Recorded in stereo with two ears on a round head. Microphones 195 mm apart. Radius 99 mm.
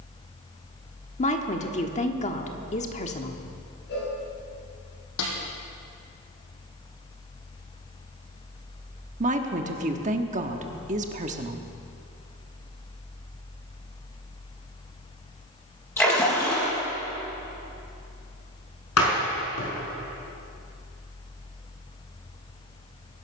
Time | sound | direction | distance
1.2 | a woman speaking | 35° left (ahead or behind) | 1.4 m
3.9 | a cowbell | 50° left (ahead or behind) | 8 m
5.2 | a snare drum | 80° left | 3.5 m
9.2 | a woman speaking | 35° right (ahead or behind) | 1.2 m
16.0 | a splash | 10° left (ahead or behind) | 6.5 m
19.0 | a door slam | 75° left (ahead or behind) | 5 m